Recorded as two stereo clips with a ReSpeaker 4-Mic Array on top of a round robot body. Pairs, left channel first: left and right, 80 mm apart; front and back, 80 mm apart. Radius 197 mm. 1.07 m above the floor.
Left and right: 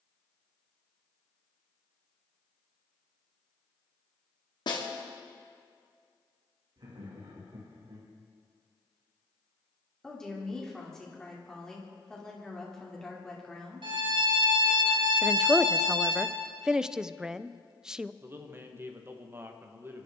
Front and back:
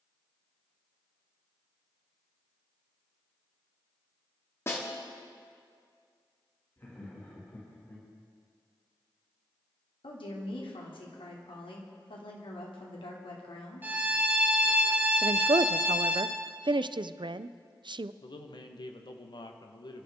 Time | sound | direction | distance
4.7 | a snare drum | 60° left | 1.8 m
6.8 | laughter | 60° right | 2.5 m
10.0 | a woman speaking | 10° left | 2.5 m
13.8 | a violin | 110° right | 1.3 m
15.2 | a woman speaking | 170° right | 0.6 m
18.2 | a man speaking | 25° right | 1.3 m